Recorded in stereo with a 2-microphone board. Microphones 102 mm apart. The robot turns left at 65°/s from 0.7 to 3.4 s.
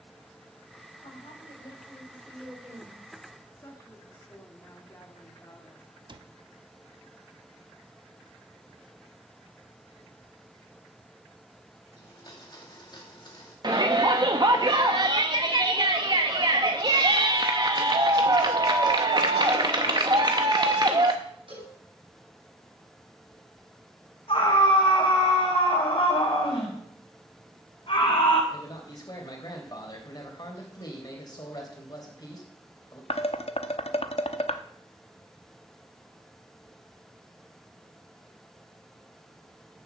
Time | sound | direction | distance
1.0 | a woman speaking | 90° left | 3 m
3.6 | a woman speaking | 30° left (ahead or behind) | 1.6 m
6.1 | a cupboard door | 50° right (ahead or behind) | 0.6 m
12.0 | a blender | 45° left (ahead or behind) | 1.8 m
13.6 | a shout | 45° right (ahead or behind) | 0.7 m
21.5 | a cowbell | 60° right (ahead or behind) | 5 m
24.3 | a scream | 55° left (ahead or behind) | 3 m
28.5 | a man speaking | 40° left (ahead or behind) | 3 m
33.1 | dishes clattering | 80° left | 0.7 m